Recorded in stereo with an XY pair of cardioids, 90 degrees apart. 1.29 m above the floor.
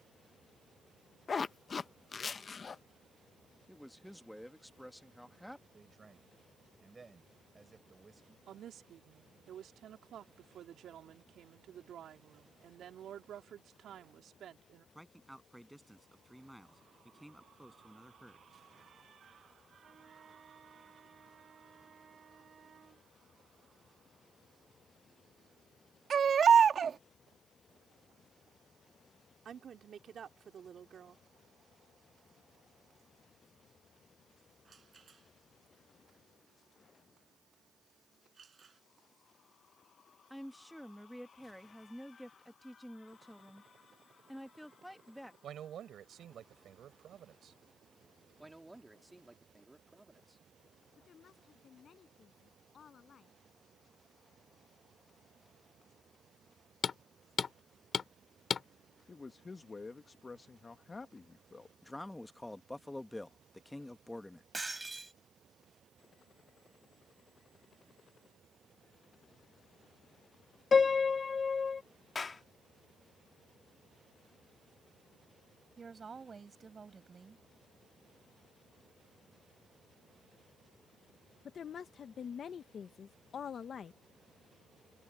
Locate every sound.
1.3 s a zipper: 45° left
3.7 s a man speaking: 5° left
5.7 s a man speaking: 25° right
8.5 s a woman speaking: 70° right
14.9 s a man speaking: straight ahead
19.8 s a flute: 45° right
26.1 s a baby crying: 50° right
29.4 s a woman speaking: 55° right
34.6 s a rattle: 40° right
40.3 s a woman speaking: 5° left
45.4 s a man speaking: 65° right
48.4 s a man speaking: 10° right
51.0 s a woman speaking: 55° left
56.8 s hammering: 55° left
59.1 s a man speaking: 35° left
61.8 s a man speaking: 15° left
64.5 s breaking glass: 15° right
70.7 s a piano: 45° left
72.2 s a clap: 40° left
75.8 s a woman speaking: 35° right
81.5 s a woman speaking: 60° left